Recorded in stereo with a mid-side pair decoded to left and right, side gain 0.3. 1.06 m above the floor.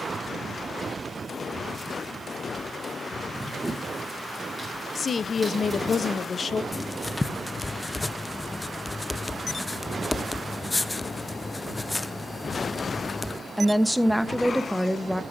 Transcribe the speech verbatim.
See, he has made a bosom of the shoulder. And then soon after they departed,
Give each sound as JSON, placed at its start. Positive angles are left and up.
{"t": 3.3, "sound": "running footsteps", "azimuth_deg": -20, "distance_m": 3.5}
{"t": 5.0, "sound": "a woman speaking", "azimuth_deg": 55, "distance_m": 0.6}
{"t": 6.7, "sound": "writing", "azimuth_deg": 20, "distance_m": 0.5}
{"t": 13.6, "sound": "a woman speaking", "azimuth_deg": -5, "distance_m": 0.9}